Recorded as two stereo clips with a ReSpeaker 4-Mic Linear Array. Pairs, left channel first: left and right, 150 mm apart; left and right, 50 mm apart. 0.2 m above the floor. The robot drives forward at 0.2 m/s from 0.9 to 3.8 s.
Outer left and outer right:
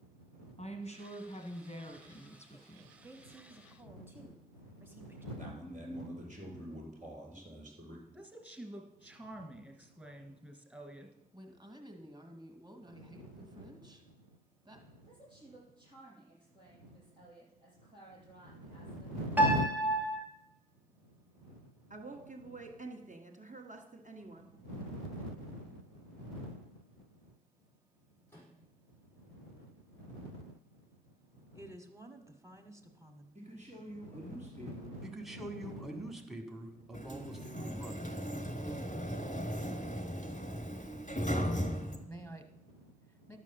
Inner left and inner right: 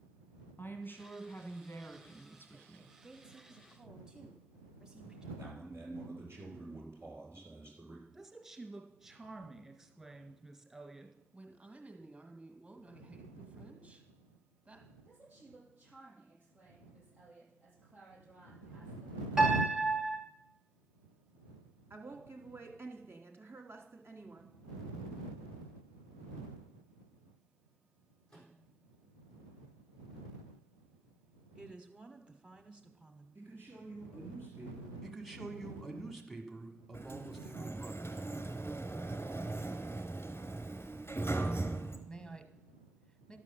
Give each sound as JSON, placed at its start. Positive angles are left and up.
{"t": 0.6, "sound": "a woman speaking", "side_deg": 45, "distance_m": 1.6}
{"t": 3.0, "sound": "a woman speaking", "side_deg": -15, "distance_m": 1.0}
{"t": 5.4, "sound": "a man speaking", "side_deg": -55, "distance_m": 4.0}
{"t": 8.1, "sound": "a woman speaking", "side_deg": -10, "distance_m": 1.7}
{"t": 11.3, "sound": "a woman speaking", "side_deg": -30, "distance_m": 1.4}
{"t": 15.1, "sound": "a woman speaking", "side_deg": -30, "distance_m": 6.0}
{"t": 19.4, "sound": "a piano", "side_deg": -10, "distance_m": 2.0}
{"t": 21.9, "sound": "a woman speaking", "side_deg": -55, "distance_m": 1.8}
{"t": 28.3, "sound": "a microwave", "side_deg": 15, "distance_m": 6.5}
{"t": 31.6, "sound": "a woman speaking", "side_deg": -20, "distance_m": 1.2}
{"t": 33.4, "sound": "a man speaking", "side_deg": -50, "distance_m": 3.5}
{"t": 35.0, "sound": "a man speaking", "side_deg": 0, "distance_m": 1.5}
{"t": 36.9, "sound": "a sliding door", "side_deg": 55, "distance_m": 1.1}
{"t": 42.1, "sound": "a man speaking", "side_deg": 10, "distance_m": 1.0}